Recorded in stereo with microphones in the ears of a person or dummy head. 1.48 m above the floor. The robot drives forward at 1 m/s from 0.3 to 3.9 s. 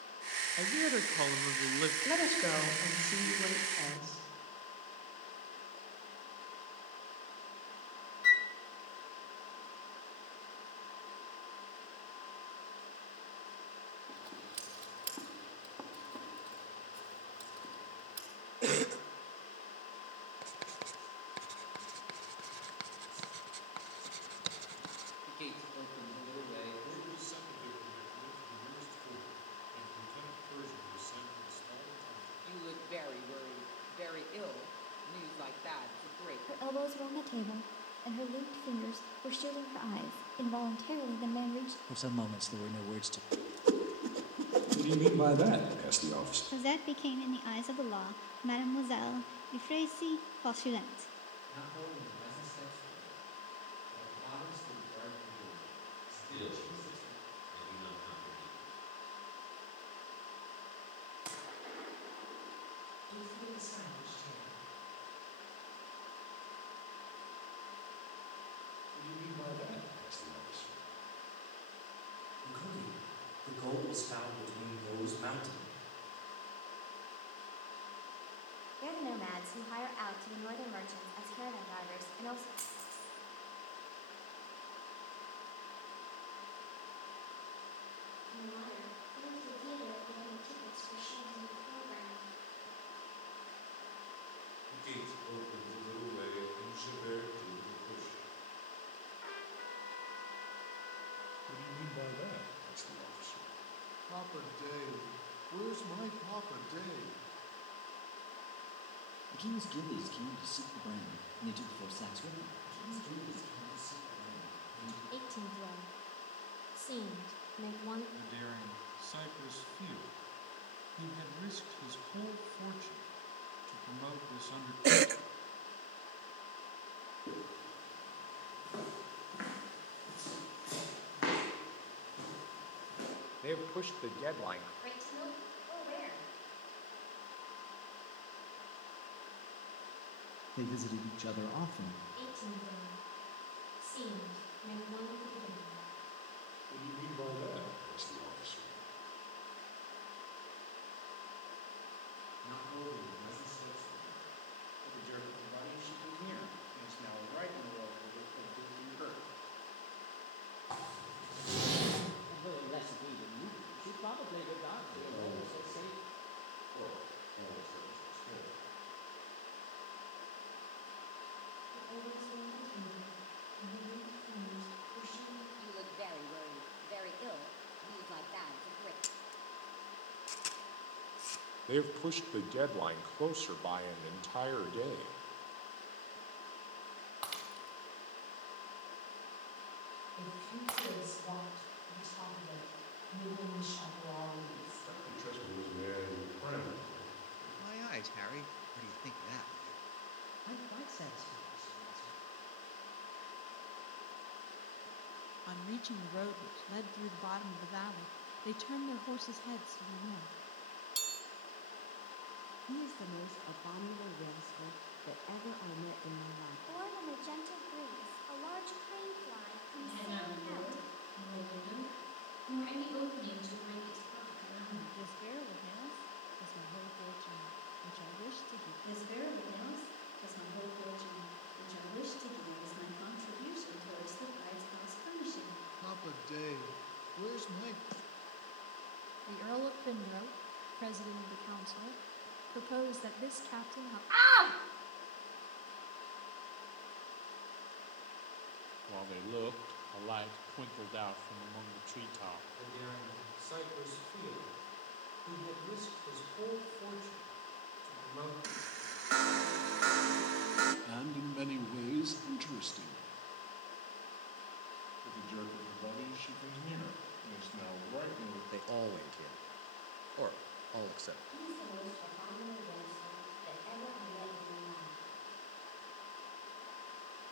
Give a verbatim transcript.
Every other column of the list. Let us go and see what it says. Her elbows were on the table, and her linked fingers were shielding her eyes. Involuntarily, the man reached... For some moments, there were no words to... What do you mean by that? Asked the officer. Cosette became, in the eyes of the law, Mademoiselle Euphrasie Postulante. Not holding the present steps forward, but bottom stood guard the door. Still, she insisted. I do not comprehend. Do you feel the silence, Chair? What do you mean by that? Asked the officer. Cookie, the gold was found between those mountains. They're the nomads who hire out to the northern merchants as caravan drivers and also... In the water, they went to the theater getting tickets for shows in the program. The gates opened a little way and Javert drew the push. What do you mean by that? Asked the officer. Papa Dave. Where's my Papa Dave? The king's gillies came to seek the brand, and they took four sacks with them. The king's gillies came to seek the brand. Eighteenth row. Seemed to make one... The daring Cypress Field, who had risked his whole fortune to promote this undertaking. They have pushed the deadline. Right to know? Oh, where? They visited each other often. Eighteen of them seemed to make one beginning. What do you mean by that? Asked the officer. Not holding the present steps forward. But the jerk of the body she took here, and is now right in the water with a big hurt. A little less of me than you. She probably would not be always so safe. Well, always so safe. The elbows were on the table, and the linked fingers were shielding. You look very worried, very ill. News like that is a great. They have pushed the deadline closer by an entire day. A few kids walked to the top of it, moving the chaparral leaves. Doctor Tresper was very friendly. My eyes, Harry. What do you think of that? I'm quite satisfied, Mister Watson. On reaching the road which led through the bottom of the valley, they turned their horses' heads to the north. He is the most abominable rascal that ever I met in my life. Born in a gentle breeze, a large crane fly comes sailing out. No window, nor any opening to bring its profit around. This bearable house is my whole fortune, which I wish to give. This bearable house is my whole fortune, which I wish to give as my contribution towards the bride's house furnishing. Papa Dave, where's my... The Earl of Pembroke, President of the Council, proposed that this captain have... Ah! While they looked, a light twinkled out from among the treetops. The daring Cypress Field, who had risked his whole fortune to promote... And in many ways, interesting. With a jerk of her body, she came here, and is now right in what they all went here. Or, all except. He's the most abominable rascal that ever I met in my life.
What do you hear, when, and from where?
0.6 s a woman speaking: 40° right (ahead or behind), 1.3 m; by 1.9 s 60° right (ahead or behind), 0.9 m
2.0 s a woman speaking: 15° left (ahead or behind), 1.7 m; by 4.2 s 5° left (ahead or behind), 3.5 m
8.2 s a flute: 50° left (ahead or behind), 0.9 m
14.1 s scissors: 15° right (ahead or behind), 1.6 m
18.6 s a cough: 35° right (ahead or behind), 0.8 m
20.4 s writing: 60° right (ahead or behind), 0.6 m
25.3 s a man speaking: 40° left (ahead or behind), 3.5 m
26.8 s a man speaking: 50° right (ahead or behind), 3 m
32.5 s a woman speaking: 5° left (ahead or behind), 1.6 m
36.5 s a woman speaking: 15° left (ahead or behind), 1.0 m
41.9 s a man speaking: 5° left (ahead or behind), 0.7 m
43.3 s a whoosh: 70° right (ahead or behind), 1.2 m
44.8 s a man speaking: 35° right (ahead or behind), 2.5 m
46.5 s a woman speaking: 40° left (ahead or behind), 0.8 m
51.5 s a man speaking: 45° left (ahead or behind), 10 m
56.1 s a man speaking: 25° left (ahead or behind), 7.5 m
61.2 s a gunshot: 5° right (ahead or behind), 2 m
63.1 s a woman speaking: 80° left, 5 m
68.9 s a man speaking: 40° left (ahead or behind), 5.5 m
72.4 s a man speaking: 20° right (ahead or behind), 7.5 m
78.8 s a woman speaking: 15° left (ahead or behind), 2.5 m
82.6 s a dropped coin: 10° left (ahead or behind), 5 m
88.3 s a woman speaking: 25° left (ahead or behind), 4.5 m
94.7 s a man speaking: 70° left (ahead or behind), 5.5 m
99.2 s a trumpet: 55° left (ahead or behind), 1.8 m
101.5 s a man speaking: 50° left (ahead or behind), 1.9 m
104.1 s a man speaking: 10° right (ahead or behind), 2.5 m
109.3 s a man speaking: 30° left (ahead or behind), 2 m
112.6 s a man speaking: 30° right (ahead or behind), 7.5 m
115.1 s a woman speaking: 20° left (ahead or behind), 1.3 m
118.2 s a man speaking: 70° right (ahead or behind), 1.4 m
124.8 s a cough: 50° right (ahead or behind), 0.5 m
127.3 s footsteps: 40° left (ahead or behind), 6 m; by 133.1 s 75° left (ahead or behind), 6 m
133.4 s a man speaking: 10° left (ahead or behind), 1.1 m
134.8 s a woman speaking: 50° left (ahead or behind), 6 m
140.6 s a man speaking: 65° left (ahead or behind), 1.0 m
142.2 s a woman speaking: 55° left (ahead or behind), 7 m
146.7 s a man speaking: 30° left (ahead or behind), 3.5 m
152.4 s a man speaking: 85° left, 3 m
154.8 s a man speaking: 60° left (ahead or behind), 3 m
160.7 s a zipper: 25° left (ahead or behind), 5.5 m
162.3 s a man speaking: 40° left (ahead or behind), 1.6 m
164.9 s a man speaking: 75° left (ahead or behind), 2.5 m
171.7 s a woman speaking: 65° left (ahead or behind), 8 m
175.6 s a woman speaking: 20° right (ahead or behind), 1.3 m
179.0 s a camera shutter: 75° left (ahead or behind), 0.7 m
181.7 s a man speaking: 30° right (ahead or behind), 0.9 m
187.2 s breaking glass: centre (ahead or behind), 2.5 m
190.2 s a woman speaking: 35° left (ahead or behind), 10 m
194.8 s a man speaking: 35° left (ahead or behind), 6.5 m
197.6 s a man speaking: 50° left (ahead or behind), 0.9 m
200.5 s a man speaking: 60° left (ahead or behind), 1.4 m
205.5 s a woman speaking: 65° left (ahead or behind), 0.5 m
211.0 s a chime: 5° right (ahead or behind), 0.7 m
212.7 s a woman speaking: 75° left (ahead or behind), 1.0 m
216.7 s a woman speaking: 5° right (ahead or behind), 1.7 m
219.8 s a woman speaking: 60° left (ahead or behind), 9 m
224.9 s a woman speaking: 40° left (ahead or behind), 1.0 m
228.8 s a woman speaking: 85° left, 3.5 m
235.8 s a man speaking: 50° left (ahead or behind), 1.3 m
237.9 s a bird: 70° left (ahead or behind), 1.0 m
239.3 s a woman speaking: 60° right (ahead or behind), 0.9 m
244.1 s a shout: 15° right (ahead or behind), 1.2 m
248.9 s a man speaking: 35° right (ahead or behind), 0.9 m
252.6 s a man speaking: 15° right (ahead or behind), 4.5 m
258.4 s a chime: 65° right (ahead or behind), 1.0 m
260.9 s a man speaking: 5° right (ahead or behind), 1.3 m
265.0 s a man speaking: 40° left (ahead or behind), 2.5 m
268.5 s a man speaking: 70° right (ahead or behind), 0.8 m
271.3 s a woman speaking: 30° left (ahead or behind), 7.5 m